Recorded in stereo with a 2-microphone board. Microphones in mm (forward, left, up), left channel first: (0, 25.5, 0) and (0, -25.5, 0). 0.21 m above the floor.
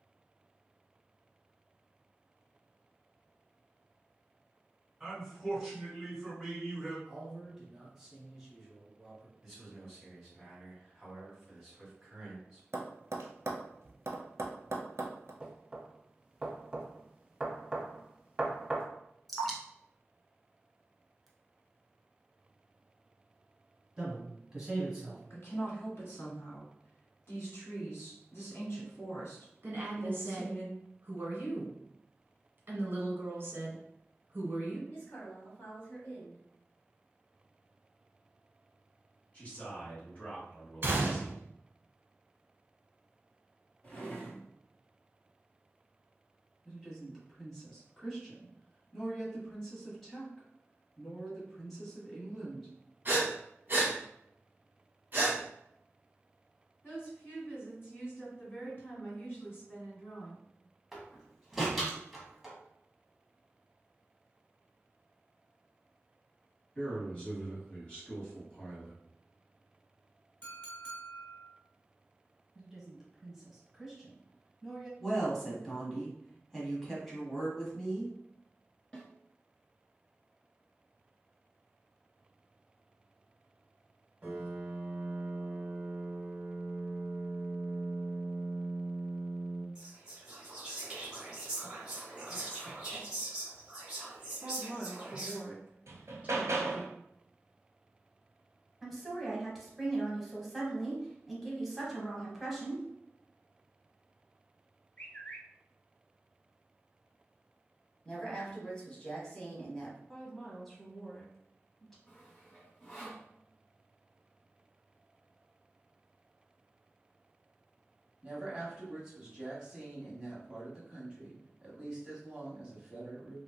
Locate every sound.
5.0 s a man speaking: 5° right (ahead or behind), 1.9 m
7.1 s a man speaking: 10° right (ahead or behind), 1.1 m
9.4 s a man speaking: centre (ahead or behind), 2.0 m
12.7 s tapping: 75° right (ahead or behind), 0.7 m
15.4 s knocking: 20° right (ahead or behind), 0.7 m
19.3 s dripping: centre (ahead or behind), 0.7 m
24.0 s a man speaking: 10° right (ahead or behind), 2.0 m
25.3 s a woman speaking: 55° left (ahead or behind), 1.7 m
29.6 s a woman speaking: 50° right (ahead or behind), 1.5 m
34.9 s a woman speaking: 30° left (ahead or behind), 1.3 m
39.3 s a man speaking: 25° left (ahead or behind), 2.0 m
40.8 s a gunshot: 45° right (ahead or behind), 0.8 m
43.8 s a drawer: 30° left (ahead or behind), 1.0 m
46.6 s a woman speaking: 5° left (ahead or behind), 1.4 m
53.0 s breathing: 35° right (ahead or behind), 1.4 m
56.8 s a woman speaking: 45° left (ahead or behind), 2.0 m
60.9 s a door slam: centre (ahead or behind), 0.9 m
66.8 s a man speaking: 20° left (ahead or behind), 1.3 m
70.4 s a clink: 40° left (ahead or behind), 1.3 m
72.5 s a woman speaking: 5° right (ahead or behind), 1.2 m
75.0 s a woman speaking: 5° left (ahead or behind), 1.2 m
78.9 s a snare drum: 20° left (ahead or behind), 0.9 m
84.2 s a piano: 25° right (ahead or behind), 1.2 m
89.8 s whispering: 15° right (ahead or behind), 1.9 m
94.4 s a woman speaking: 30° right (ahead or behind), 1.5 m
95.9 s hammering: 80° right, 0.8 m
98.8 s a woman speaking: centre (ahead or behind), 1.0 m
105.0 s a bird: 35° left (ahead or behind), 0.6 m
108.0 s a woman speaking: 20° left (ahead or behind), 1.0 m
110.1 s a woman speaking: 5° left (ahead or behind), 1.0 m
112.1 s sawing: 30° left (ahead or behind), 1.6 m
118.2 s a woman speaking: 15° right (ahead or behind), 1.3 m